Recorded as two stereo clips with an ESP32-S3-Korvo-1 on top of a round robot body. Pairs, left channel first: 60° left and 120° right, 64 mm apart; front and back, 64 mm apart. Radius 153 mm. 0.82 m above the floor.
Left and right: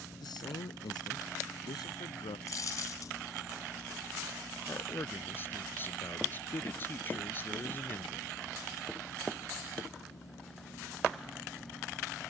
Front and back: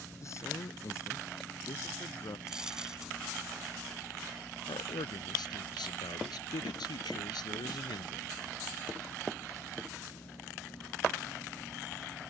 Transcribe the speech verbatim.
The song isn't. This is a drum. Our organist knows about as good a teacher as there is in England.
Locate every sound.
0.2 s a man speaking: 45° left
2.5 s a dropped coin: 100° left
4.7 s a man speaking: straight ahead